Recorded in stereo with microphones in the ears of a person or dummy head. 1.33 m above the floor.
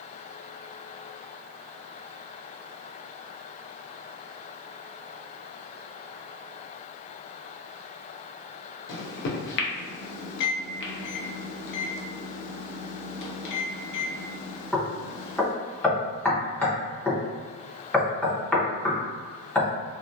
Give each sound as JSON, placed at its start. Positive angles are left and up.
{"t": 8.9, "sound": "a microwave", "side_deg": 70, "distance_m": 0.6}
{"t": 14.7, "sound": "knocking", "side_deg": 10, "distance_m": 0.8}